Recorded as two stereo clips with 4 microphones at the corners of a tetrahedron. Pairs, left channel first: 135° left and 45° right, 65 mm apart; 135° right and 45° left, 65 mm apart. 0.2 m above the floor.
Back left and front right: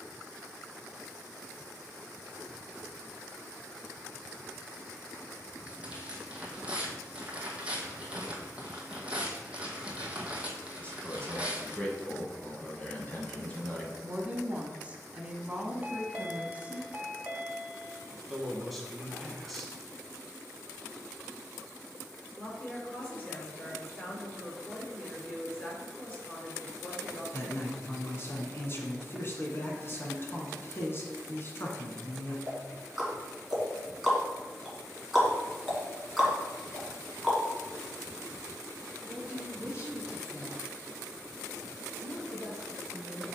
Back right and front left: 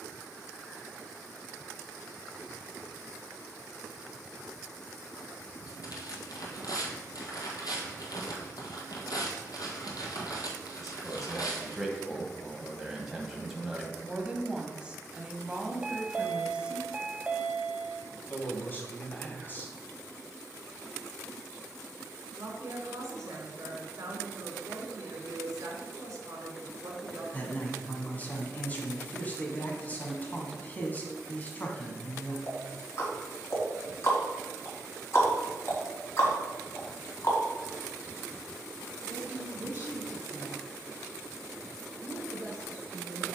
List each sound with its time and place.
5.7 s tearing paper: 120° right, 1.4 m
10.8 s a man speaking: 125° left, 1.5 m
14.0 s a woman speaking: 10° right, 1.0 m
15.8 s a chime: 10° right, 0.6 m
18.1 s a man speaking: 140° right, 1.4 m
22.4 s a woman speaking: 75° left, 2.5 m
27.3 s a man speaking: 170° left, 1.4 m
32.5 s ticking: 130° right, 2.0 m
39.0 s a woman speaking: 105° left, 3 m
42.0 s a woman speaking: 125° left, 2.5 m